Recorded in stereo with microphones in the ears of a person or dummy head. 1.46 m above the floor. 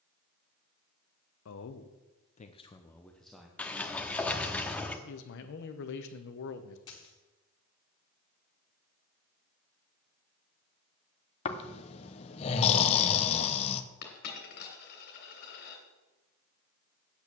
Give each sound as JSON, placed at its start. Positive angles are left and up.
{"t": 1.4, "sound": "a man speaking", "side_deg": 75, "distance_m": 0.9}
{"t": 3.6, "sound": "a sliding door", "side_deg": 10, "distance_m": 1.0}
{"t": 5.1, "sound": "a man speaking", "side_deg": 65, "distance_m": 1.0}
{"t": 6.9, "sound": "a dropped coin", "side_deg": 25, "distance_m": 1.4}
{"t": 11.4, "sound": "snoring", "side_deg": 35, "distance_m": 0.8}
{"t": 14.0, "sound": "a dropped coin", "side_deg": 50, "distance_m": 2.5}